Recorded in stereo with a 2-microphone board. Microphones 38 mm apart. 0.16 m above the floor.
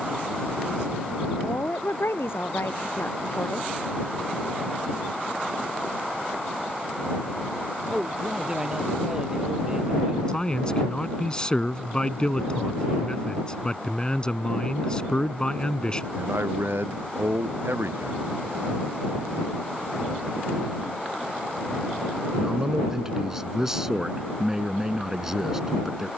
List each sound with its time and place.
1.4 s a woman speaking: 85° left
7.9 s a man speaking: 15° right (ahead or behind)
10.3 s a man speaking: 25° left (ahead or behind)
16.2 s a man speaking: 80° right
22.3 s a man speaking: 10° right (ahead or behind)